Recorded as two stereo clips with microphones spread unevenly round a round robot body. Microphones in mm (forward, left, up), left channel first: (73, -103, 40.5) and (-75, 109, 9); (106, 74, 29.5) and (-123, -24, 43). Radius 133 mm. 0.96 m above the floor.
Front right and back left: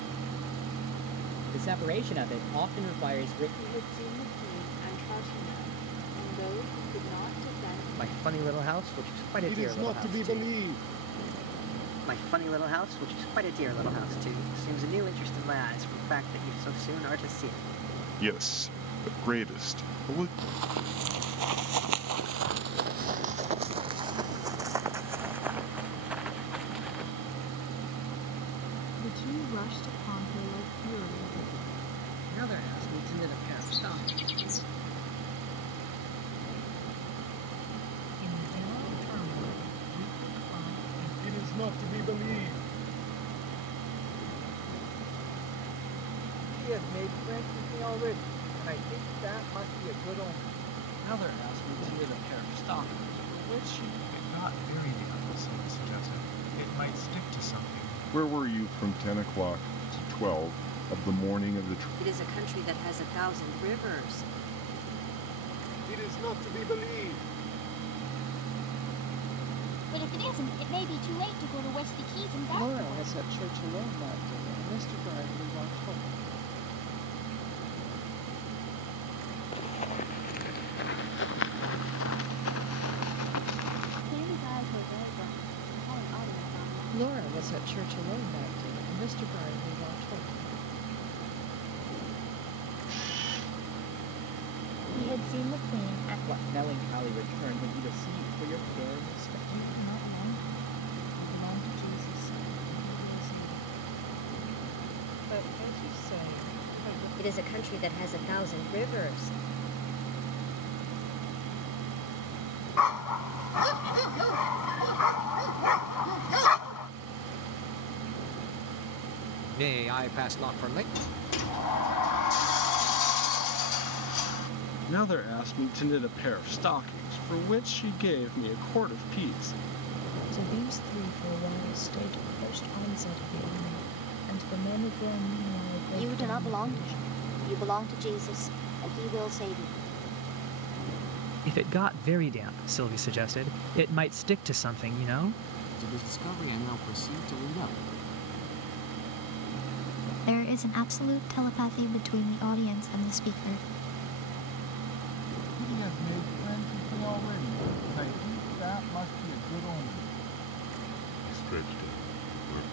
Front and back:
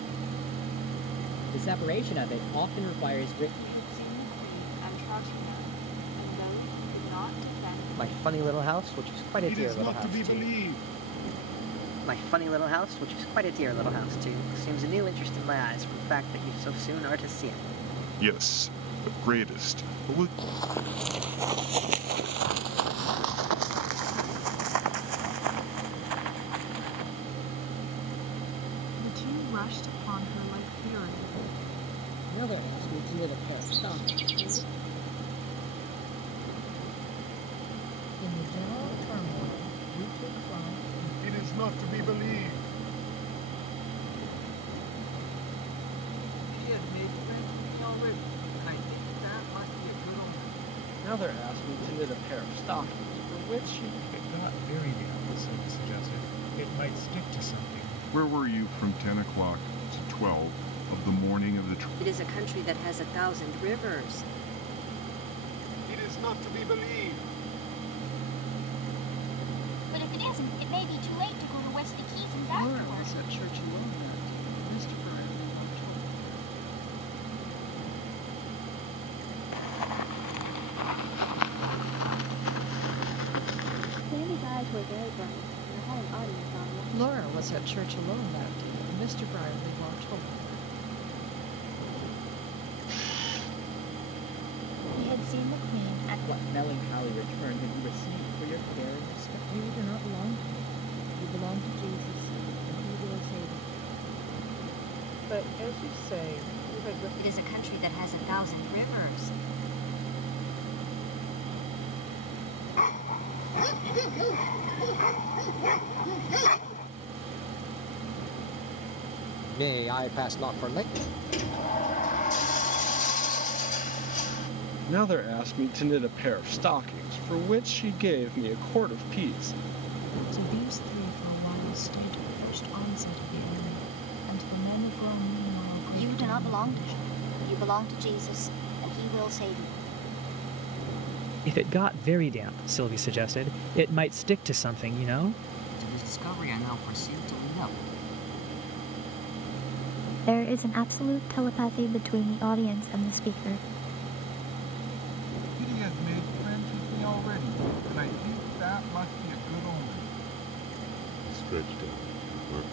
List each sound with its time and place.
1.5 s a man speaking: 75° left
3.6 s a woman speaking: 5° left
8.0 s a man speaking: 140° left
9.5 s a man speaking: 50° left
12.1 s a man speaking: 165° left
18.2 s a man speaking: 150° right
20.4 s running footsteps: 95° left; by 27.1 s 145° right
29.0 s a woman speaking: 125° right
32.3 s a man speaking: 90° left
33.6 s a bird: 110° right
38.2 s a woman speaking: 100° left
41.2 s a man speaking: 170° right
46.5 s a man speaking: 45° left
51.0 s a man speaking: 120° left
54.0 s a man speaking: 35° right
58.1 s a man speaking: 20° left
62.0 s a woman speaking: 160° left
65.9 s a man speaking: 135° right
69.9 s a woman speaking: 15° left
72.5 s a woman speaking: 50° left
79.5 s running footsteps: 15° left; by 84.0 s 25° right
84.1 s a woman speaking: 125° left
86.9 s a woman speaking: 175° left
92.9 s a camera shutter: 165° left
95.0 s a woman speaking: 150° right
96.3 s a man speaking: 70° left
99.5 s a woman speaking: 75° right
105.3 s a woman speaking: 120° left
107.2 s a woman speaking: 5° left
112.8 s a dog barking: 40° right
119.4 s a man speaking: 95° left
120.9 s a sliding door: 40° right
124.8 s a man speaking: 100° right
130.3 s a woman speaking: 5° right
135.9 s a woman speaking: 145° right
141.5 s a man speaking: 140° left
145.8 s a man speaking: 15° left
150.3 s a woman speaking: 55° right
155.6 s a man speaking: 130° right
161.2 s a man speaking: 85° right